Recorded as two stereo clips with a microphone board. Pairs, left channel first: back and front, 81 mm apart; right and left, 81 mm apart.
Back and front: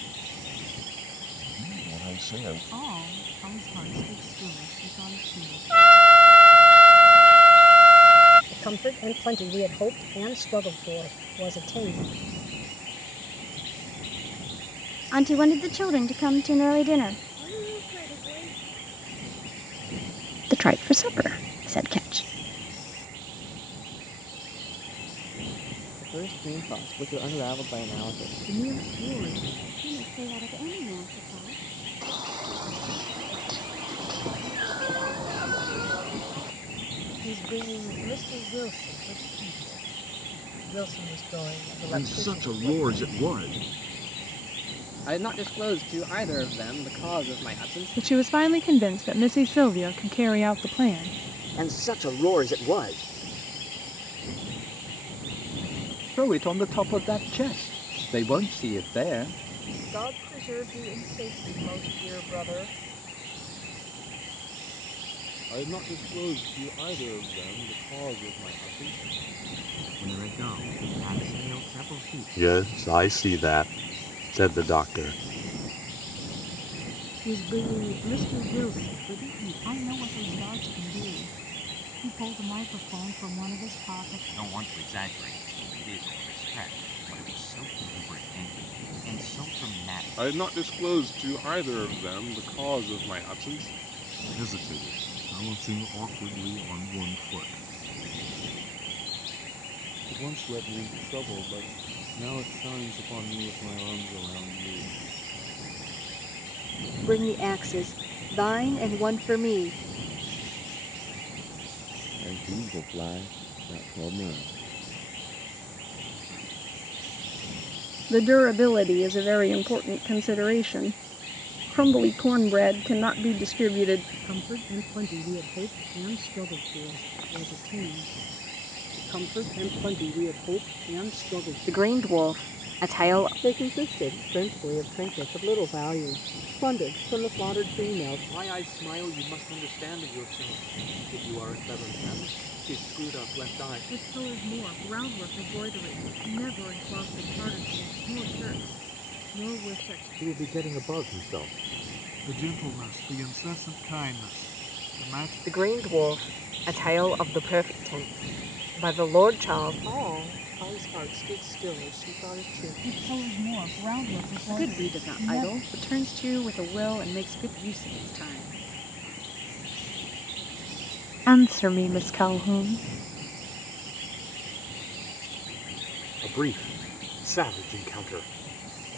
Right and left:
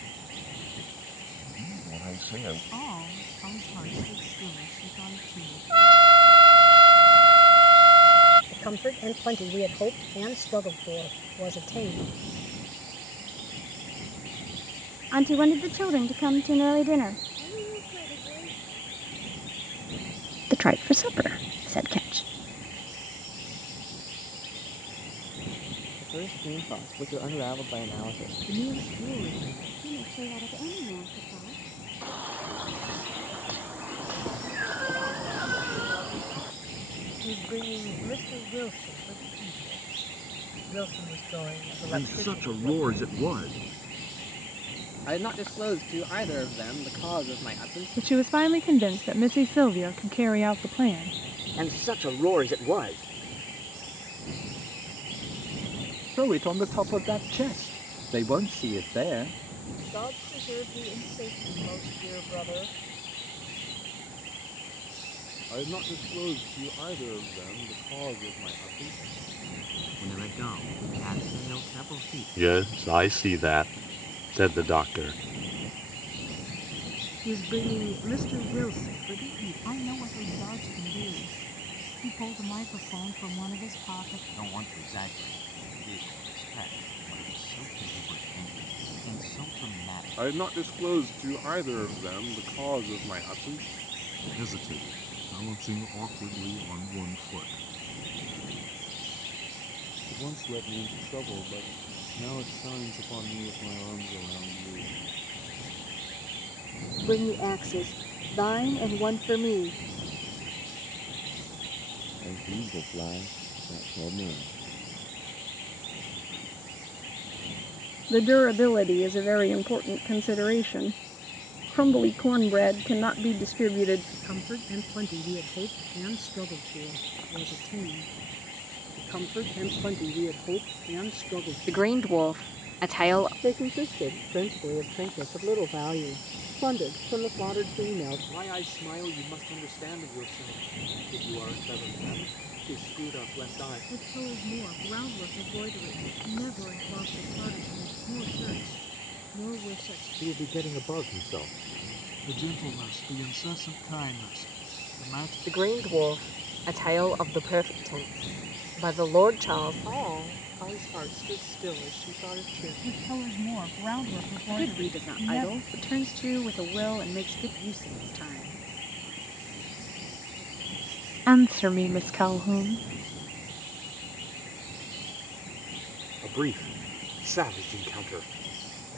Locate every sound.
1.4 s a man speaking: 25° left
2.7 s a woman speaking: 40° right
5.7 s a trumpet: 75° left
8.5 s a woman speaking: 140° right
15.1 s a woman speaking: 90° left
17.4 s a woman speaking: 120° right
20.5 s a woman speaking: 55° left
26.0 s a man speaking: 140° right
28.5 s a woman speaking: 100° right
29.8 s a woman speaking: 40° right
32.0 s a baby crying: 20° left
37.2 s a woman speaking: 160° right
41.9 s a man speaking: 30° left
45.1 s a man speaking: 125° right
48.0 s a woman speaking: 65° left
51.6 s a man speaking: 155° left
56.2 s a man speaking: 120° left
59.9 s a woman speaking: 70° right
65.5 s a man speaking: 160° right
70.0 s a man speaking: 15° right
72.4 s a man speaking: 160° left
77.2 s a woman speaking: 170° right
79.7 s a woman speaking: 40° right
84.3 s a man speaking: 100° right
90.2 s a man speaking: 70° left
94.4 s a man speaking: 45° left
100.1 s a man speaking: 55° right
107.1 s a woman speaking: 90° right
112.2 s a man speaking: 75° right
118.1 s a woman speaking: 70° right
124.1 s a woman speaking: 5° left
129.0 s a woman speaking: 15° left
131.7 s a woman speaking: 15° left
133.4 s a woman speaking: 135° left
138.3 s a man speaking: 110° right
143.9 s a woman speaking: 110° right
150.2 s a man speaking: 55° right
152.3 s a man speaking: 60° right
155.5 s a woman speaking: 55° left
159.8 s a woman speaking: 15° left
162.8 s a woman speaking: 5° right
164.5 s a woman speaking: 130° right
171.3 s a woman speaking: 145° left
176.2 s a man speaking: 130° left